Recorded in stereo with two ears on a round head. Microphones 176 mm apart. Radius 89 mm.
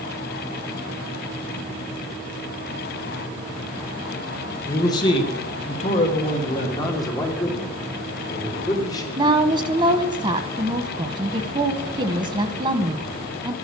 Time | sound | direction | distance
4.7 | a man speaking | 15° left (ahead or behind) | 1.2 m
6.7 | a man speaking | 20° left (ahead or behind) | 3.5 m
9.2 | a woman speaking | 25° right (ahead or behind) | 1.0 m